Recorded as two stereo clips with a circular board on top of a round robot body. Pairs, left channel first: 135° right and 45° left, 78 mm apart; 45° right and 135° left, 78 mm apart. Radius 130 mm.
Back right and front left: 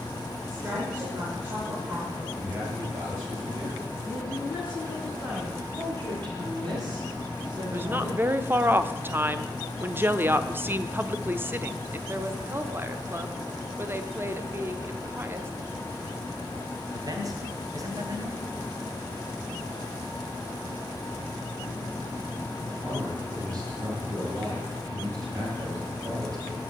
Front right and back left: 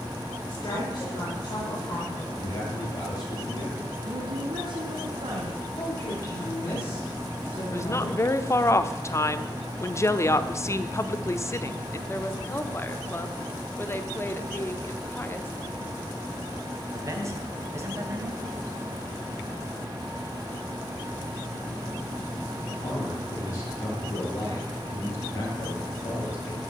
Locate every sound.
0.5 s a woman speaking: 10° right, 9.5 m
2.4 s a man speaking: 5° right, 8.5 m
4.0 s a woman speaking: 125° left, 5.5 m
5.8 s a woman speaking: 15° left, 10 m
7.7 s a woman speaking: 10° right, 1.1 m
12.1 s a woman speaking: straight ahead, 1.5 m
16.9 s a man speaking: 85° left, 3.5 m
22.7 s a man speaking: 5° left, 7.5 m